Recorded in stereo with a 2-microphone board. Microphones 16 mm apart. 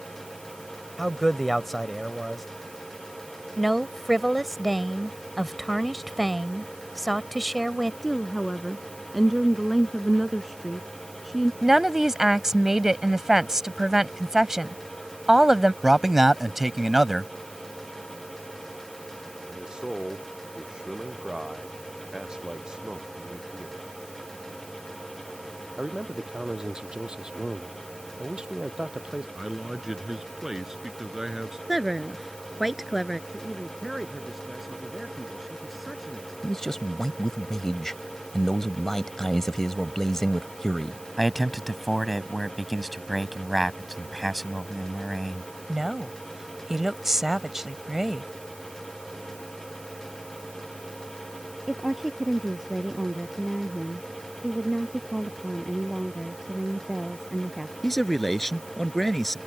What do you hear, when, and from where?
1.0 s a man speaking: 15° left (ahead or behind)
3.6 s a woman speaking: 5° left (ahead or behind)
8.0 s a woman speaking: 5° left (ahead or behind)
11.6 s a woman speaking: 35° right (ahead or behind)
15.8 s a man speaking: 25° right (ahead or behind)
19.5 s a man speaking: 70° right (ahead or behind)
25.8 s a man speaking: 70° right (ahead or behind)
29.4 s a man speaking: 30° right (ahead or behind)
31.7 s a woman speaking: 5° right (ahead or behind)
33.3 s a man speaking: 20° right (ahead or behind)
36.4 s a man speaking: 30° left (ahead or behind)
41.2 s a man speaking: centre (ahead or behind)
45.7 s a woman speaking: 25° right (ahead or behind)
51.7 s a woman speaking: 15° right (ahead or behind)
57.8 s a man speaking: 25° left (ahead or behind)